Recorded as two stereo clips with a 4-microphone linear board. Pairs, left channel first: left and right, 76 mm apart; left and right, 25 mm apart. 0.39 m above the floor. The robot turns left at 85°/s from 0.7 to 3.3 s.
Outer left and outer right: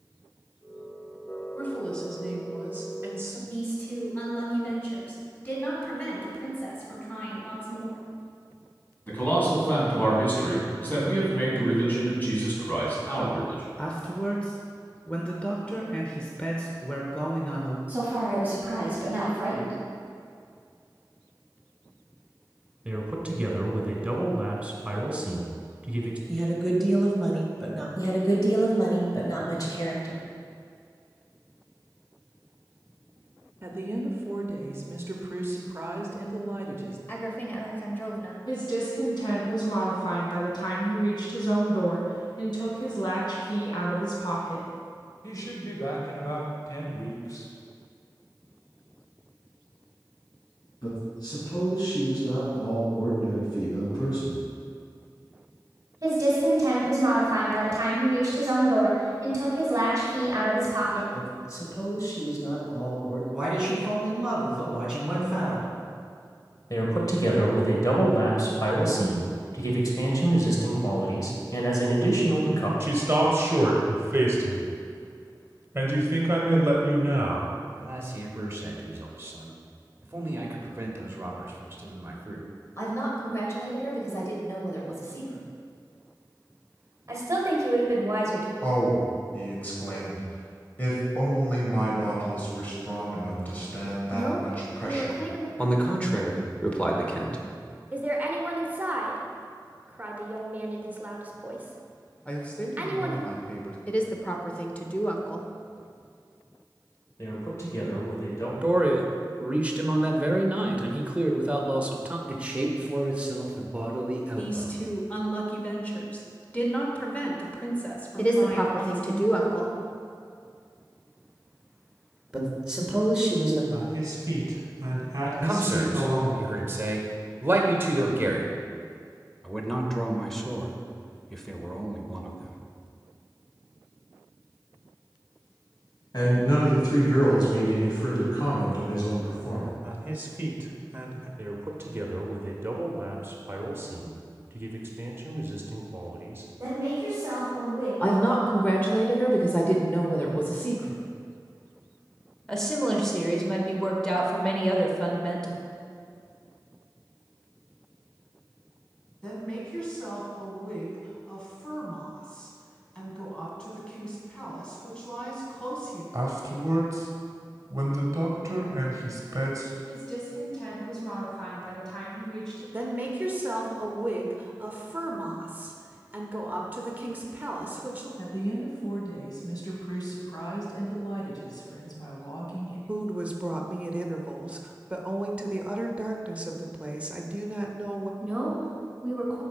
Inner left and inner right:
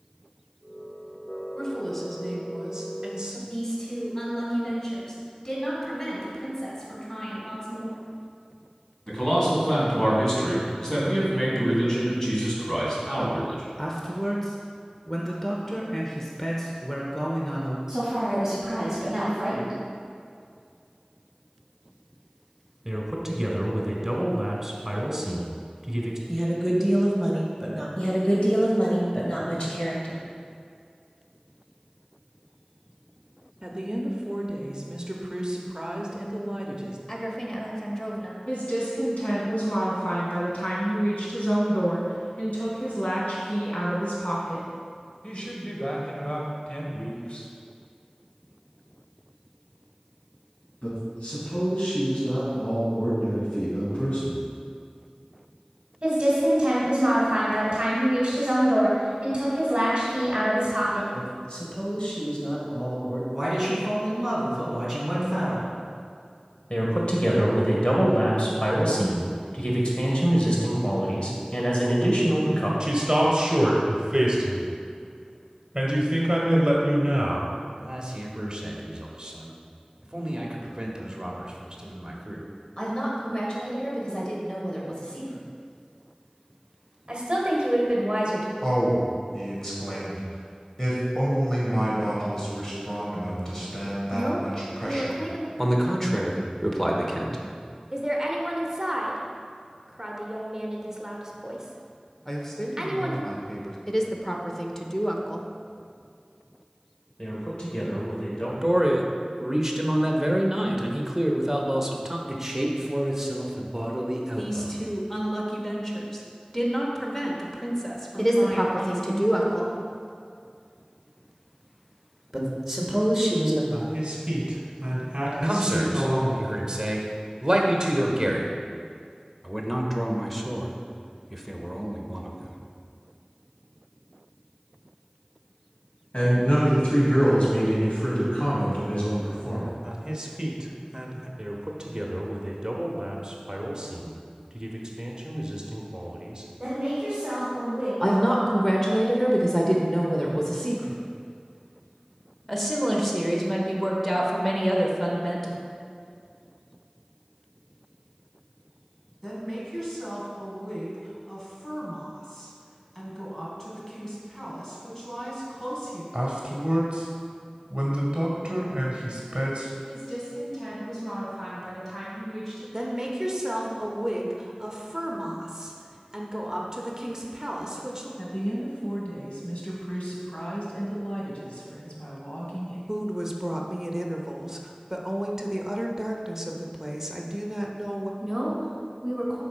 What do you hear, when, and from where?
1.6 s a woman speaking: 55° left, 1.5 m; by 3.4 s 95° right, 1.5 m
3.5 s a woman speaking: 30° left (ahead or behind), 3 m
9.1 s a man speaking: 25° left (ahead or behind), 3 m
13.8 s a man speaking: 15° left (ahead or behind), 0.9 m
17.9 s a woman speaking: 25° right (ahead or behind), 2 m
22.9 s a man speaking: 15° right (ahead or behind), 1.4 m
26.3 s a woman speaking: centre (ahead or behind), 2.0 m
28.0 s a woman speaking: 55° left (ahead or behind), 2 m
33.6 s a woman speaking: 35° right (ahead or behind), 0.9 m
37.1 s a woman speaking: 25° left (ahead or behind), 1.5 m
38.5 s a woman speaking: 75° left (ahead or behind), 3 m
45.2 s a man speaking: 50° left (ahead or behind), 1.5 m
50.8 s a man speaking: 60° left (ahead or behind), 3 m
56.0 s a woman speaking: 45° right (ahead or behind), 1.7 m
61.1 s a man speaking: 45° left (ahead or behind), 2 m
63.3 s a man speaking: 10° right (ahead or behind), 3 m
66.7 s a man speaking: 50° left (ahead or behind), 1.7 m
72.8 s a man speaking: 30° right (ahead or behind), 1.2 m
77.8 s a man speaking: 30° right (ahead or behind), 1.5 m
82.8 s a woman speaking: 40° left (ahead or behind), 2 m
87.1 s a woman speaking: 45° right (ahead or behind), 1.7 m
88.6 s a man speaking: 20° left (ahead or behind), 2 m
94.1 s a woman speaking: 15° left (ahead or behind), 1.1 m
95.6 s a man speaking: 15° left (ahead or behind), 1.1 m
97.9 s a woman speaking: 25° right (ahead or behind), 1.1 m
102.2 s a man speaking: 20° left (ahead or behind), 0.8 m
103.9 s a woman speaking: 20° left (ahead or behind), 0.7 m
107.2 s a man speaking: 40° left (ahead or behind), 1.9 m
108.6 s a man speaking: 20° right (ahead or behind), 1.0 m
112.3 s a man speaking: 15° right (ahead or behind), 1.1 m
114.4 s a woman speaking: 20° left (ahead or behind), 1.3 m
118.2 s a woman speaking: 15° left (ahead or behind), 0.8 m
122.3 s a man speaking: 10° right (ahead or behind), 1.7 m
123.7 s a man speaking: 45° right (ahead or behind), 2.5 m
125.4 s a man speaking: 25° right (ahead or behind), 1.0 m
129.4 s a man speaking: 5° left (ahead or behind), 1.1 m
136.1 s a man speaking: 65° left (ahead or behind), 3 m
139.8 s a man speaking: 25° right (ahead or behind), 1.1 m
141.4 s a man speaking: 30° right (ahead or behind), 1.0 m
146.6 s a woman speaking: 35° right (ahead or behind), 2 m
148.0 s a woman speaking: 25° left (ahead or behind), 0.9 m
152.5 s a woman speaking: 5° left (ahead or behind), 1.4 m
159.2 s a woman speaking: 15° left (ahead or behind), 2.5 m
166.1 s a man speaking: 45° right (ahead or behind), 1.9 m
169.9 s a woman speaking: 10° left (ahead or behind), 3 m
172.7 s a woman speaking: 25° right (ahead or behind), 1.1 m
178.2 s a woman speaking: 65° left (ahead or behind), 2 m
182.9 s a woman speaking: 20° right (ahead or behind), 0.9 m
188.2 s a woman speaking: 15° right (ahead or behind), 1.3 m